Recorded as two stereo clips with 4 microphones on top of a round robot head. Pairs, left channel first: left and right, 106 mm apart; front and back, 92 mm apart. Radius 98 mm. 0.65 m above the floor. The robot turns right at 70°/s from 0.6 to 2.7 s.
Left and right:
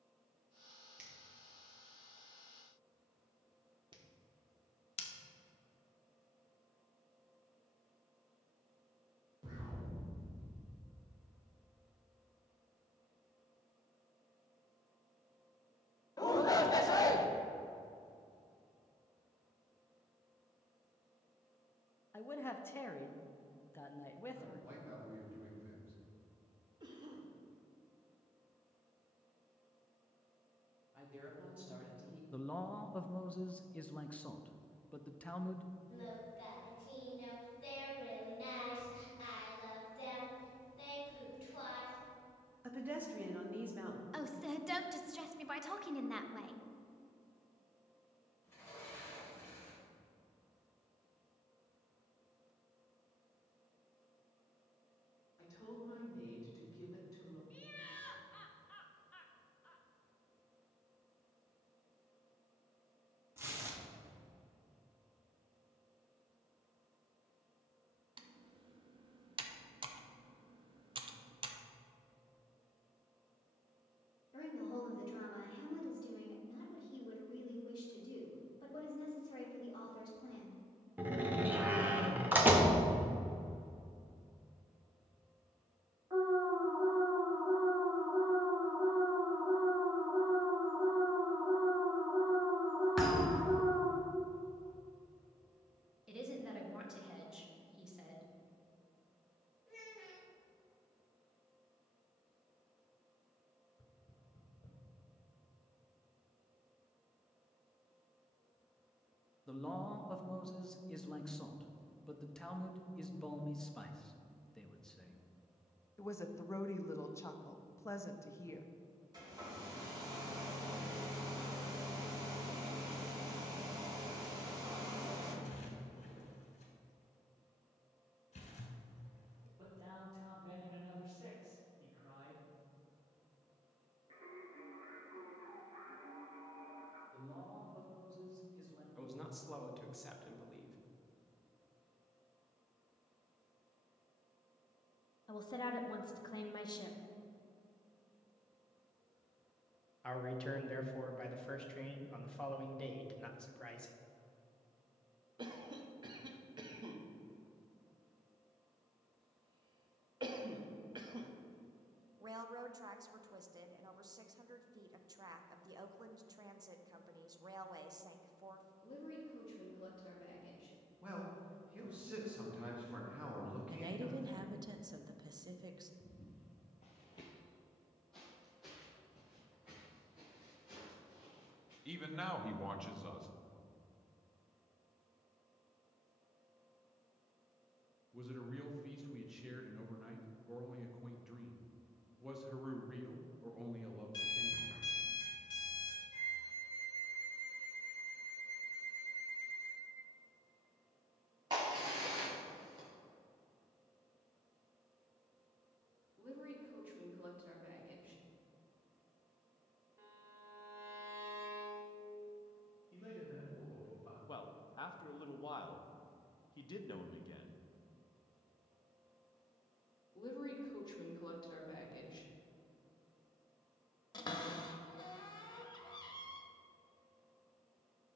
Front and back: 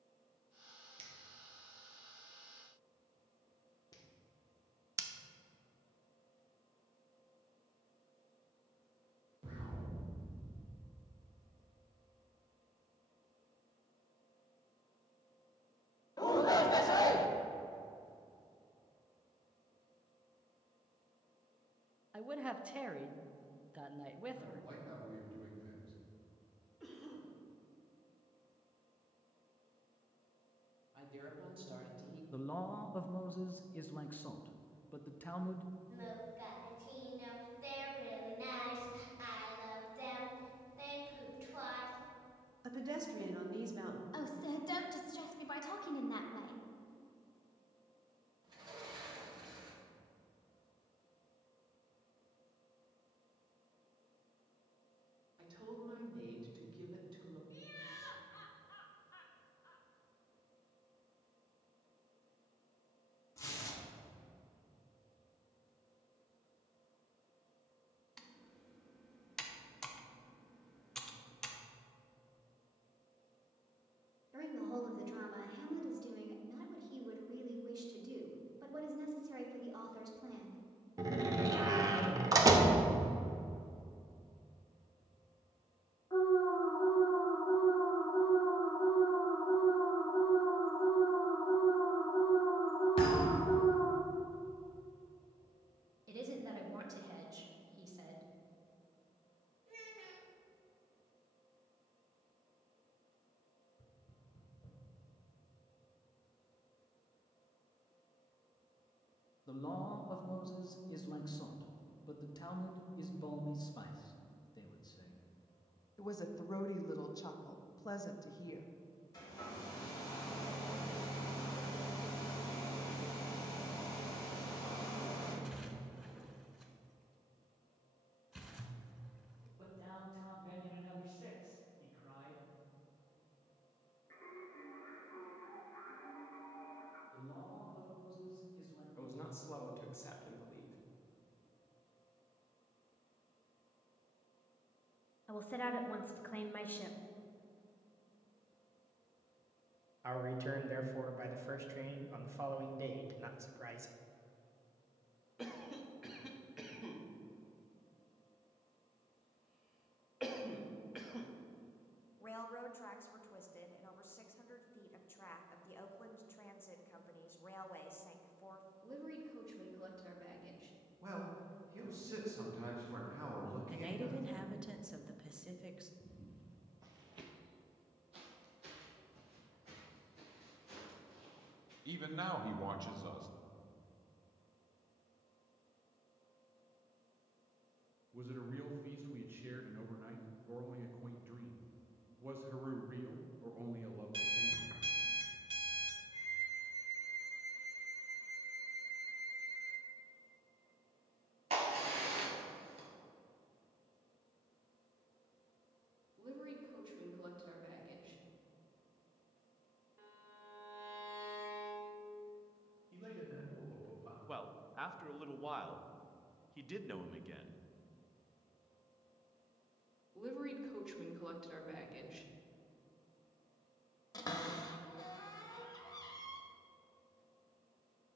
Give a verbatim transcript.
I would have tarried that night with her. I like that way of doing things. I thereupon started to eat. The law of Moses is like salt, but the Talmud... Look at the kingdoms, they're really nice. I love them. They poop twice. A pedestrian on these mountains. Oh, sir, don't distress me by talking in that way. I told my maid to give it to Lo... During the whole of the drama, Hamlet is doing not what he would really wish to do, but what is necessary for the author's plan. It isn't that I want to hedge, he said. The law of Moses is like salt, but the Talmud is balmy spice, they would say. It was a throaty little chuckle, pleasant to hear. Put downtown Benyon another six, he cried. The law of Moses is like... I was not slow to accept and believe. I will set out at once to claim my ship. Our return, therefore, by the first train on the following day did not surprise him. Railroad tracks were twisted, and over six hundred feet of track of the Oakland Transit Company's railway sank four... Liveried coachman collected our baggage. Well, you sit sometimes for an hour looking at... The native inhabitants of the Pacific... Even now he watches us. Was it a real feast we had shared an overnight, or only a quaint dream? Was Haru real, or only a lovely fancy? Liveried coachman collected our baggage. Well, after a little while, he did know him again. Liveried coachman collected our baggage.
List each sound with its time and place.
1.0 s a finger snap: 170° right, 1.2 m; by 4.0 s 50° right, 1.2 m
5.0 s scissors: 120° left, 0.7 m
9.4 s an explosion: 145° right, 1.7 m
16.2 s a shout: 40° left, 0.9 m
22.1 s a man speaking: 120° left, 0.6 m
24.4 s a man speaking: 155° right, 2 m
26.8 s a cough: 90° right, 1.3 m
30.9 s a woman speaking: 165° right, 1.5 m
32.3 s a man speaking: 35° left, 0.5 m
35.9 s singing: 130° left, 2.5 m
42.6 s a woman speaking: 155° right, 1.0 m
44.1 s a woman speaking: 5° right, 0.8 m
48.4 s a sliding door: 155° left, 1.7 m
55.4 s a woman speaking: 150° left, 2 m
57.5 s laughter: 25° left, 1.3 m
63.4 s tearing paper: 35° right, 1.3 m
68.2 s typing on a keyboard: 80° right, 0.7 m
74.3 s a woman speaking: 140° left, 1.9 m
81.0 s a door slam: 155° right, 0.9 m
86.1 s an alarm: 45° right, 2.5 m
93.0 s a thud: straight ahead, 1.1 m
96.1 s a woman speaking: 170° right, 1.4 m
99.7 s a child speaking: straight behind, 1.9 m
103.8 s knocking: 30° left, 1.2 m
109.5 s a man speaking: 5° left, 0.9 m
116.0 s a woman speaking: 35° left, 0.7 m
119.1 s a hair dryer: 45° right, 2 m
125.4 s a splash: 100° left, 1.2 m
129.6 s a man speaking: 140° right, 2.0 m
134.1 s singing: 65° right, 1.8 m
137.1 s a man speaking: 35° right, 3 m
138.9 s a man speaking: straight ahead, 1.2 m
145.3 s a woman speaking: 65° left, 0.9 m
150.0 s a man speaking: 165° left, 0.9 m
155.4 s a cough: 95° right, 1.0 m
162.2 s a woman speaking: 55° right, 0.7 m
168.8 s a woman speaking: 135° left, 1.1 m
171.0 s a man speaking: 155° right, 1.3 m
173.7 s a woman speaking: 105° right, 0.6 m
176.0 s footsteps: 90° left, 1.0 m; by 181.8 s 165° right, 4 m
181.8 s a man speaking: 170° right, 0.7 m
188.1 s a man speaking: 170° right, 0.9 m
194.1 s an alarm clock: 145° left, 0.8 m
196.1 s a flute: 15° right, 2.5 m
201.5 s a crack: 150° right, 1.3 m
206.2 s a woman speaking: 160° right, 1.5 m
210.0 s a violin: 135° right, 1.0 m
212.9 s a man speaking: 160° left, 2.0 m
214.3 s a man speaking: 95° left, 0.7 m
220.2 s a woman speaking: 100° left, 1.3 m
224.1 s a cupboard door: 45° left, 1.1 m